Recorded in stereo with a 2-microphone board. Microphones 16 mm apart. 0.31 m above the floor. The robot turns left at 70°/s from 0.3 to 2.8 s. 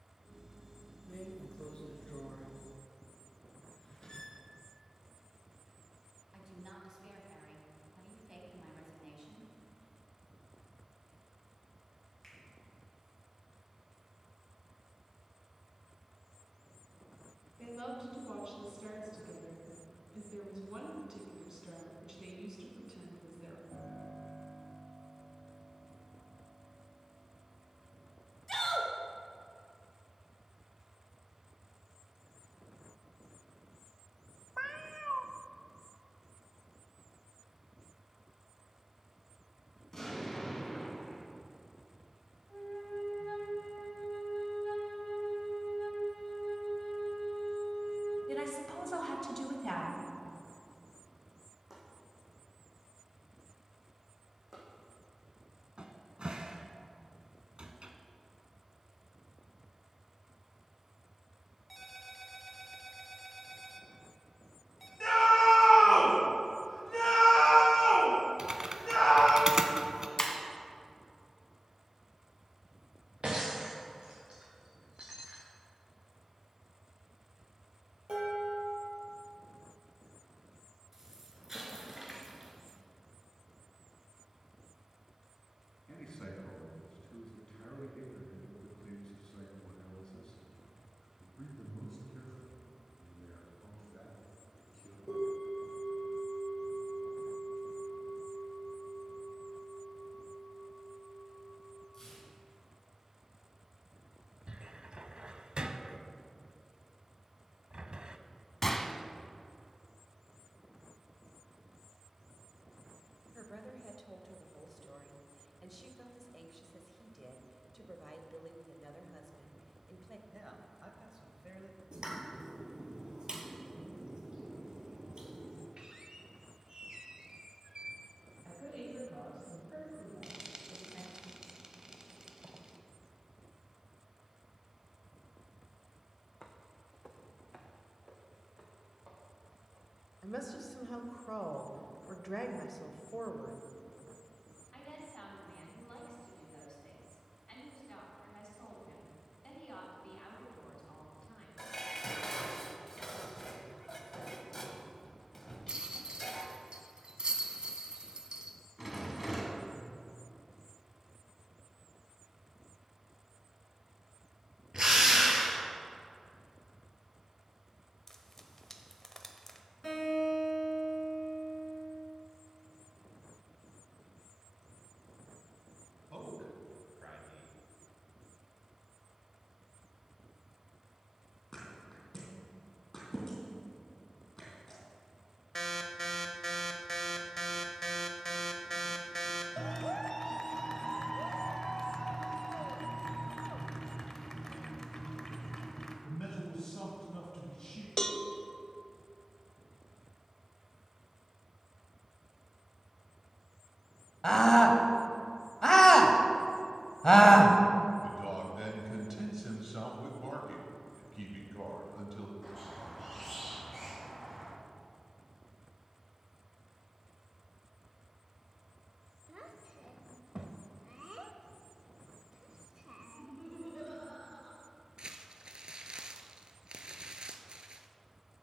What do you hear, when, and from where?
1.1 s a drawer: 30° left (ahead or behind), 1.6 m
4.1 s a squeak: 55° left (ahead or behind), 1.8 m
6.3 s a woman speaking: 30° right (ahead or behind), 2.5 m
12.2 s a finger snap: 15° left (ahead or behind), 3.5 m
17.6 s a woman speaking: 35° right (ahead or behind), 2.5 m
23.7 s a piano: 60° right (ahead or behind), 4 m
28.5 s a shout: 25° left (ahead or behind), 1.1 m
34.6 s a cat meowing: centre (ahead or behind), 0.5 m
39.8 s an explosion: 20° left (ahead or behind), 3.5 m
42.5 s a flute: 55° left (ahead or behind), 2.5 m
48.3 s a woman speaking: 15° left (ahead or behind), 1.8 m
51.7 s chopping: 20° right (ahead or behind), 4 m
55.8 s a cupboard door: 80° right, 0.9 m
61.7 s a ringtone: centre (ahead or behind), 1.6 m
65.0 s a scream: 30° left (ahead or behind), 2 m
68.4 s typing on a keyboard: 40° right (ahead or behind), 0.8 m
70.2 s breaking glass: 40° left (ahead or behind), 1.5 m
73.2 s breaking glass: 85° right, 3.5 m
78.1 s dishes clattering: 60° right (ahead or behind), 4.5 m
80.9 s an explosion: 25° right (ahead or behind), 2.5 m
85.9 s a man speaking: 40° left (ahead or behind), 2.5 m
91.2 s a man speaking: 5° left (ahead or behind), 3.5 m
95.1 s a bell: 15° right (ahead or behind), 4 m
101.9 s tearing paper: 30° left (ahead or behind), 4.5 m
104.5 s a cupboard door: 70° right (ahead or behind), 0.5 m
108.6 s a gunshot: 20° left (ahead or behind), 0.8 m
113.3 s a woman speaking: centre (ahead or behind), 1.1 m
120.3 s a man speaking: 35° right (ahead or behind), 1.3 m
121.9 s a pop: 55° right (ahead or behind), 1.8 m
125.8 s a squeak: 55° right (ahead or behind), 1.3 m
128.4 s a woman speaking: 55° right (ahead or behind), 2.5 m
130.2 s frying: 35° right (ahead or behind), 0.9 m
136.4 s footsteps: 40° left (ahead or behind), 1.5 m; by 139.9 s 35° right (ahead or behind), 4.5 m
140.2 s a woman speaking: centre (ahead or behind), 0.9 m
144.7 s a woman speaking: 50° left (ahead or behind), 2.5 m
151.6 s dishes clattering: 20° left (ahead or behind), 1.0 m
155.7 s a rattle: 70° right (ahead or behind), 0.9 m
158.8 s a rattle: 10° right (ahead or behind), 2 m
164.7 s a drill: 40° right (ahead or behind), 2.5 m
168.1 s frying: 25° left (ahead or behind), 0.9 m
169.8 s a guitar: 15° left (ahead or behind), 4.5 m
176.1 s a man speaking: 55° right (ahead or behind), 1.8 m
181.5 s a thud: 25° left (ahead or behind), 3.5 m
185.6 s an alarm: 25° left (ahead or behind), 1.0 m
189.6 s a clap: 25° left (ahead or behind), 0.9 m
196.0 s a man speaking: 35° left (ahead or behind), 1.9 m
198.0 s a cowbell: 35° left (ahead or behind), 0.7 m
204.2 s a scream: 35° left (ahead or behind), 1.2 m
208.0 s a man speaking: 20° right (ahead or behind), 1.5 m
212.4 s a squeak: centre (ahead or behind), 4.5 m
219.3 s a child speaking: 40° right (ahead or behind), 0.6 m
223.1 s laughter: 5° right (ahead or behind), 3 m
225.0 s crumpling: 70° right (ahead or behind), 0.8 m